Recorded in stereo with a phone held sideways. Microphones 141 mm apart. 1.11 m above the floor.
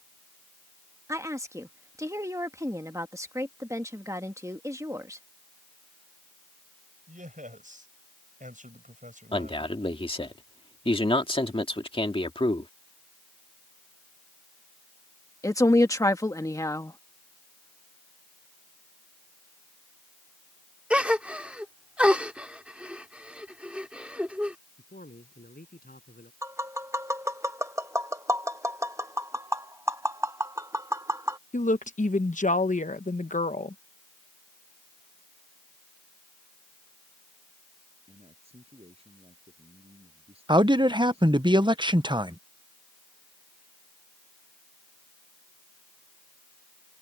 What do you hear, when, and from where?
1.1 s a woman speaking: 20° right (ahead or behind)
7.1 s a man speaking: 60° right (ahead or behind)
9.3 s a man speaking: 35° left (ahead or behind)
15.4 s a woman speaking: 20° left (ahead or behind)
20.9 s a gasp: 10° right (ahead or behind)
24.8 s a man speaking: 75° left (ahead or behind)
26.4 s tapping: 20° right (ahead or behind)
31.5 s a woman speaking: 55° left (ahead or behind)
38.1 s a man speaking: 40° right (ahead or behind)
40.5 s a man speaking: 30° right (ahead or behind)